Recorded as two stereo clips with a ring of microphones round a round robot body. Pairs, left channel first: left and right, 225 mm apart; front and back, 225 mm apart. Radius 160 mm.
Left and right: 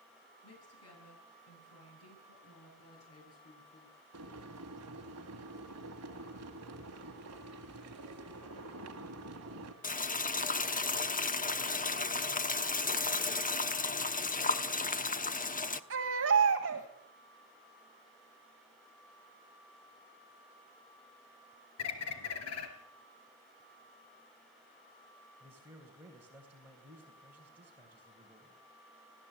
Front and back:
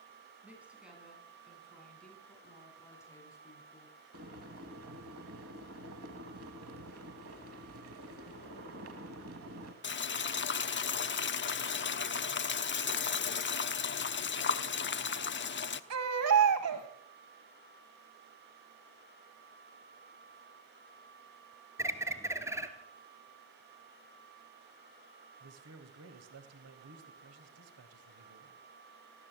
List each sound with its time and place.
0.4 s a woman speaking: 95° left, 8 m; by 4.0 s 75° left, 10.5 m
4.1 s boiling: 130° right, 1.8 m
9.8 s boiling: 35° left, 1.1 m
15.9 s a baby crying: 145° right, 1.5 m
21.8 s a bird: 100° left, 2.5 m
25.4 s a man speaking: 175° right, 3 m